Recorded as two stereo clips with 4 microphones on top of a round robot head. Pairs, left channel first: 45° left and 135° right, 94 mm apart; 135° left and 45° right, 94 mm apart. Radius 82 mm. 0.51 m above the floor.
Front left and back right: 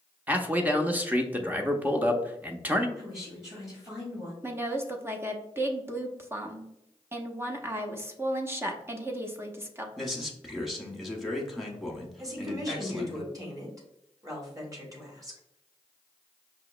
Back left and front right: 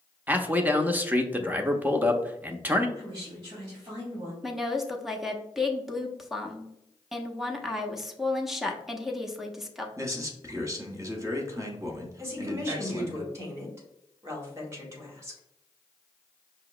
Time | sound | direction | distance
0.3 | a man speaking | 90° right | 0.7 m
3.0 | a woman speaking | 85° right | 1.6 m
4.4 | a woman speaking | 125° right | 0.8 m
10.0 | a man speaking | 50° right | 1.2 m
12.2 | a woman speaking | 95° right | 1.8 m